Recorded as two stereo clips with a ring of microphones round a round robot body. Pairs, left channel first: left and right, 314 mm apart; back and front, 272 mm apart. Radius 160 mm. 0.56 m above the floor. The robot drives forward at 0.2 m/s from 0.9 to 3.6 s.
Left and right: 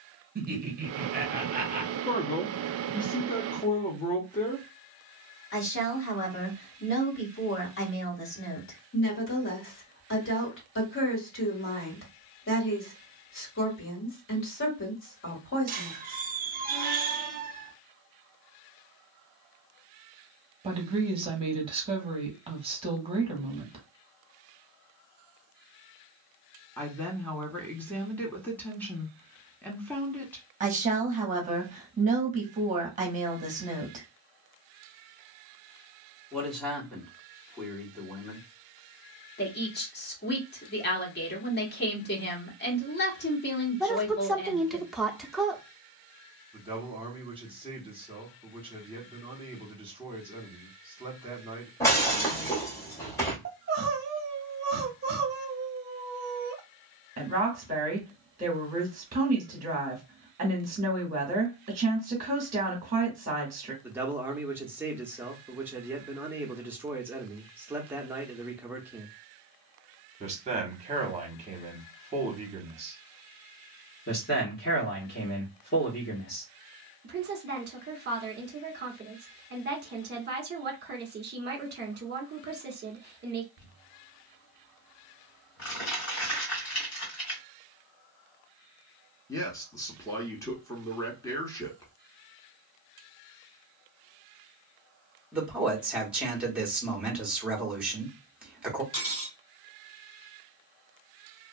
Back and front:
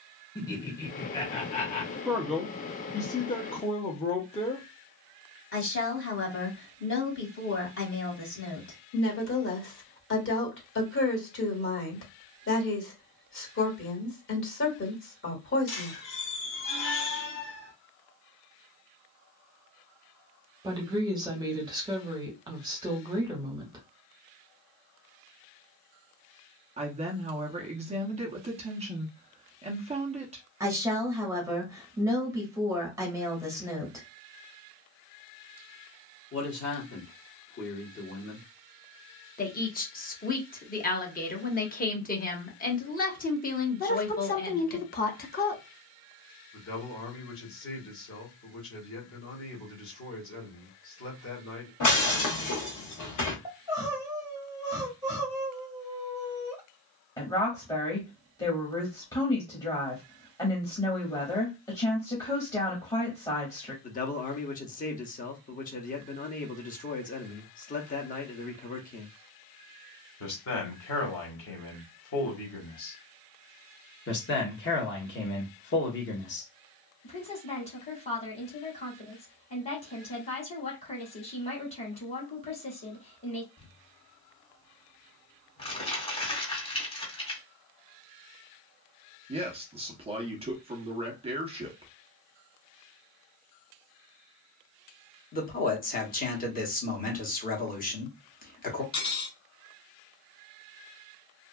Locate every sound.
0.3 s laughter: 115° right, 0.9 m; by 1.9 s 135° right, 1.0 m
2.0 s a man speaking: 80° left, 0.7 m; by 4.7 s 130° left, 0.8 m
5.5 s a woman speaking: 140° left, 1.9 m
8.9 s a woman speaking: 140° left, 1.8 m
15.7 s a squeak: 150° right, 0.8 m
20.6 s a woman speaking: 50° right, 1.0 m
26.8 s a woman speaking: 15° left, 0.9 m
30.6 s a woman speaking: 65° right, 1.0 m
36.3 s a man speaking: straight behind, 1.4 m
39.4 s a woman speaking: 135° left, 1.0 m
43.8 s a woman speaking: straight behind, 0.7 m
46.5 s a man speaking: 160° right, 1.3 m
51.8 s breaking glass: 170° left, 1.4 m
53.5 s crying: 65° right, 0.9 m
57.2 s a woman speaking: 120° right, 1.2 m
63.8 s a man speaking: 165° right, 0.7 m
70.2 s a man speaking: 155° right, 1.3 m
74.1 s a man speaking: 140° left, 1.2 m
77.0 s a woman speaking: 125° right, 1.2 m
83.6 s crumpling: 115° left, 1.8 m
89.3 s a man speaking: 25° left, 1.0 m
95.3 s a man speaking: 175° right, 1.0 m
98.9 s cutlery clinking: 140° left, 2 m